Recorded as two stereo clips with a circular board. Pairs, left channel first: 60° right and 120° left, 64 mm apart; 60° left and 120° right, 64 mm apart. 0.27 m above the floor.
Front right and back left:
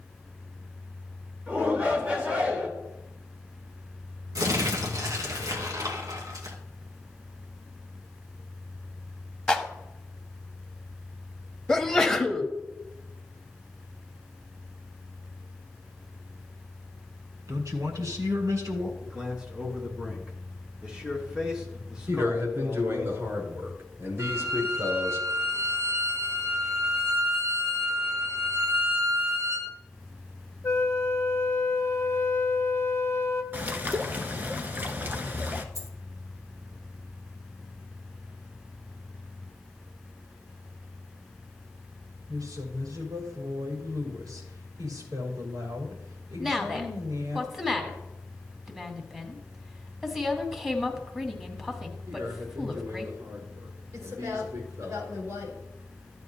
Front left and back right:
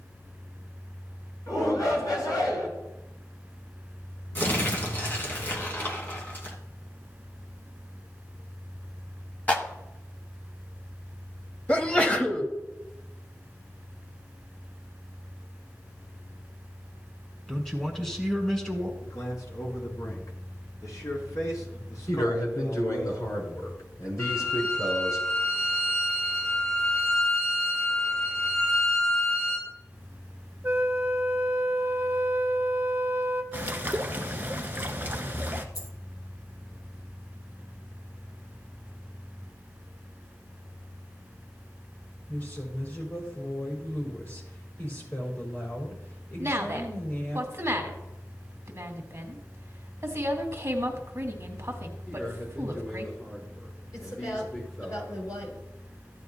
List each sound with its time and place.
1.5 s a shout: 55° left, 4.5 m
4.3 s crumpling: 115° left, 2 m
9.5 s a clap: 10° left, 1.3 m
11.7 s a sneeze: 15° left, 1.2 m
17.5 s a man speaking: 145° left, 2.5 m
19.0 s a man speaking: 45° left, 3.5 m
22.1 s a man speaking: 75° left, 4.5 m
24.2 s a violin: 120° left, 4.5 m
30.6 s a flute: 85° right, 0.9 m
33.5 s a bird: straight behind, 0.9 m
35.8 s a dropped coin: 85° left, 1.8 m
42.3 s a woman speaking: 115° left, 5.5 m
46.4 s a woman speaking: 155° right, 1.7 m
52.1 s a man speaking: 125° left, 3 m
53.9 s a woman speaking: 80° left, 5 m